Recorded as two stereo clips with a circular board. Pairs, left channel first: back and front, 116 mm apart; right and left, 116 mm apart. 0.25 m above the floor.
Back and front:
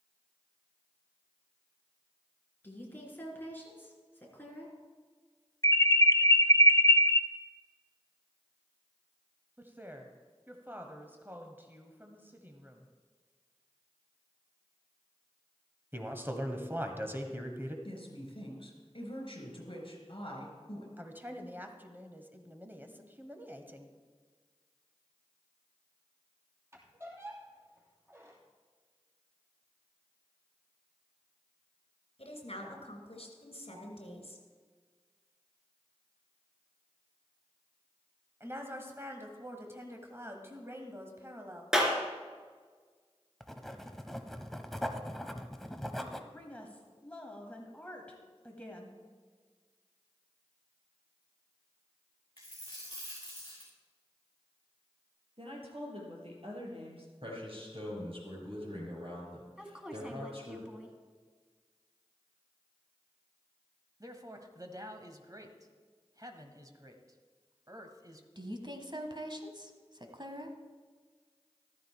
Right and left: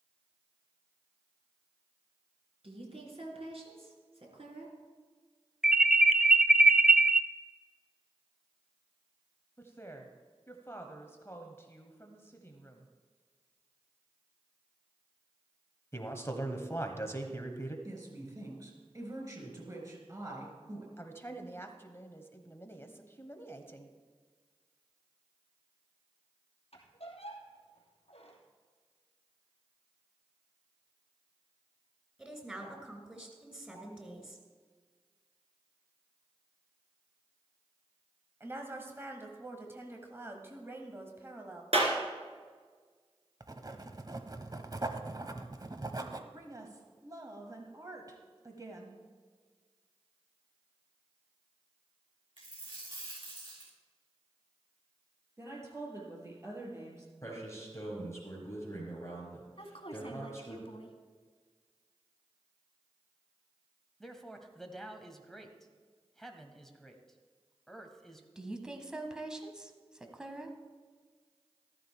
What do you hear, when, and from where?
2.6 s a woman speaking: 110° left, 4 m
5.6 s an alarm: 165° left, 0.7 m
9.6 s a woman speaking: 50° right, 1.2 m
15.9 s a man speaking: 50° right, 1.5 m
17.9 s a woman speaking: 145° left, 4 m
21.0 s a woman speaking: 50° right, 1.3 m
26.7 s a squeak: 65° right, 3 m
32.2 s a woman speaking: 165° left, 2.5 m
38.4 s a woman speaking: 45° left, 1.5 m
41.7 s a clap: 85° left, 3 m
43.4 s writing: 95° left, 0.9 m
46.3 s a woman speaking: 110° left, 1.4 m
52.4 s a dropped coin: 125° left, 7 m
55.4 s a woman speaking: 25° left, 5 m
57.2 s a man speaking: 25° right, 5 m
59.6 s a woman speaking: 80° right, 2 m
64.0 s a man speaking: 5° right, 1.4 m
68.3 s a woman speaking: 10° left, 1.5 m